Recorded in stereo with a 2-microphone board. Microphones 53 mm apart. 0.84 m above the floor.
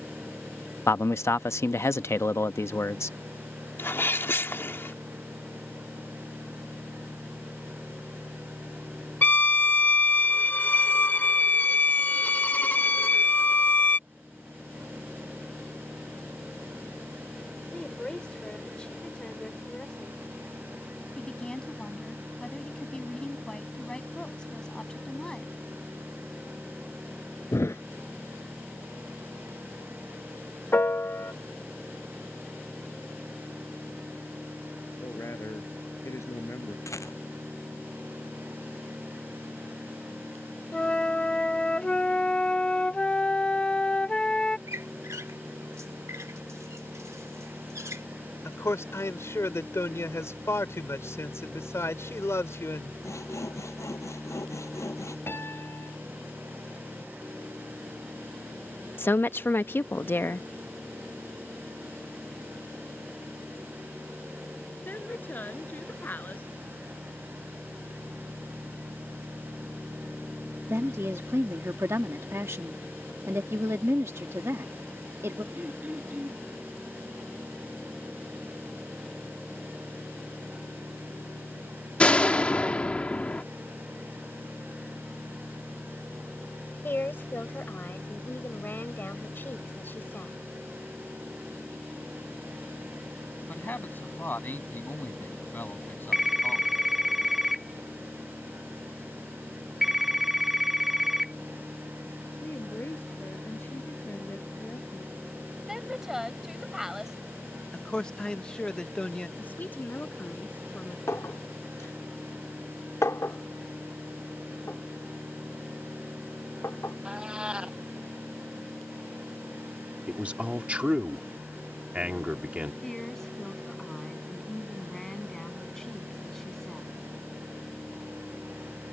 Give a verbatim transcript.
Baba Mustafa seemed to hesitate a little at these words. They embraced her and she returned their caressing. He began to wonder whether he could be reading quite the right books for his object in life. Rather, it is no memory. Of course, I am sure that Doña has far too much sense, and besides, she loves you and... So much for my pupil, dear. Return to the palace. Vanity is plainly her predominant passion, and if you will administer to that, it will... Tears filled her eyes and even ran down her cheeks as she sat. But habits of thought ain't the only thing a fellow picks up in college. He embraced her and she returned their caresses. Then returned to the palace. Of course, I am sure that Doña... The sweet and melancholy for my... It was all true. Anger began. Tears filled her eyes and even ran down her cheeks as she sat.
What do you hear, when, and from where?
0.9 s a man speaking: 65° left (ahead or behind)
3.8 s a sneeze: 50° left (ahead or behind)
9.2 s a violin: 35° left (ahead or behind)
17.7 s a woman speaking: 15° left (ahead or behind)
21.1 s a woman speaking: 15° left (ahead or behind)
27.5 s a thud: 60° left (ahead or behind)
30.7 s a piano: 45° left (ahead or behind)
35.0 s a man speaking: 75° left (ahead or behind)
36.9 s a rattle: 85° left
40.7 s a flute: 20° left (ahead or behind)
44.7 s a squeak: 80° right
48.5 s a man speaking: 60° left (ahead or behind)
53.0 s sawing: 75° left (ahead or behind)
55.3 s a piano: 50° left (ahead or behind)
59.0 s a woman speaking: 45° left (ahead or behind)
64.8 s a woman speaking: 35° left (ahead or behind)
70.7 s a woman speaking: 60° right (ahead or behind)
75.5 s throat clearing: 40° right (ahead or behind)
82.0 s a door slam: 25° left (ahead or behind)
86.8 s a woman speaking: 40° left (ahead or behind)
93.5 s a man speaking: 40° left (ahead or behind)
96.1 s a phone ringing: 5° right (ahead or behind)
102.4 s a woman speaking: 40° left (ahead or behind)
105.7 s a woman speaking: 10° right (ahead or behind)
107.7 s a man speaking: 20° left (ahead or behind)
109.4 s a woman speaking: 35° left (ahead or behind)
111.1 s a clink: 70° left (ahead or behind)
117.0 s a cat meowing: 20° right (ahead or behind)
120.1 s a man speaking: 30° right (ahead or behind)
122.8 s a woman speaking: 10° left (ahead or behind)